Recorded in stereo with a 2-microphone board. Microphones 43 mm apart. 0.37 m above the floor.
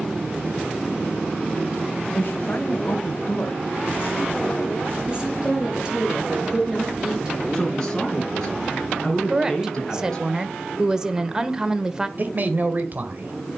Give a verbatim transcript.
And finally open the door. You see, going at the table is good enough to eat. So the song was on. I would have paid to have. Correct, said Warner, who was in an uncommonly fine... He made no reply.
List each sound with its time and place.
2.1 s a woman speaking: 40° left (ahead or behind), 2.5 m; by 5.0 s 55° left (ahead or behind), 4 m
5.1 s a woman speaking: 20° right (ahead or behind), 6 m
7.5 s a woman speaking: 10° left (ahead or behind), 4.5 m
9.3 s a woman speaking: 15° right (ahead or behind), 0.9 m
12.2 s a man speaking: 40° right (ahead or behind), 1.7 m